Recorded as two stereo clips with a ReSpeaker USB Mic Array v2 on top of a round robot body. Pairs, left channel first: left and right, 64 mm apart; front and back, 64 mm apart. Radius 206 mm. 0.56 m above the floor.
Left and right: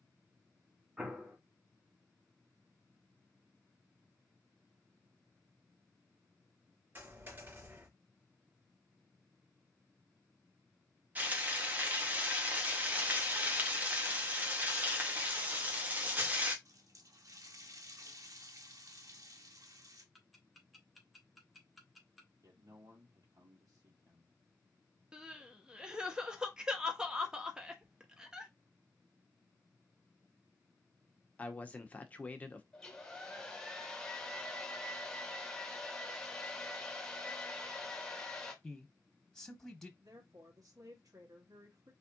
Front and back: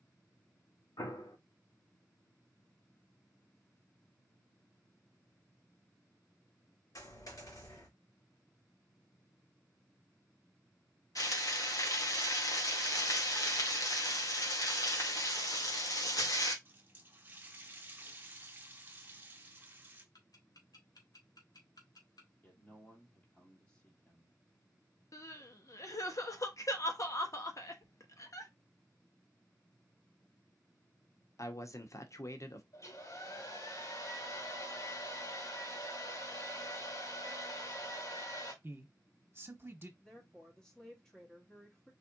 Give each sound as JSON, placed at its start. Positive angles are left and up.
{"t": 1.0, "sound": "an explosion", "azimuth_deg": -15, "distance_m": 1.9}
{"t": 6.9, "sound": "a dropped coin", "azimuth_deg": -30, "distance_m": 3.5}
{"t": 11.2, "sound": "frying", "azimuth_deg": -25, "distance_m": 1.8}
{"t": 16.6, "sound": "a running tap", "azimuth_deg": -120, "distance_m": 0.9}
{"t": 20.1, "sound": "ticking", "azimuth_deg": 0, "distance_m": 1.8}
{"t": 22.4, "sound": "a man speaking", "azimuth_deg": -65, "distance_m": 2.5}
{"t": 25.1, "sound": "crying", "azimuth_deg": -15, "distance_m": 1.4}
{"t": 31.4, "sound": "a man speaking", "azimuth_deg": 25, "distance_m": 1.2}
{"t": 32.7, "sound": "a hair dryer", "azimuth_deg": 15, "distance_m": 2.0}
{"t": 38.6, "sound": "a man speaking", "azimuth_deg": 165, "distance_m": 1.4}
{"t": 40.0, "sound": "a woman speaking", "azimuth_deg": -75, "distance_m": 2.0}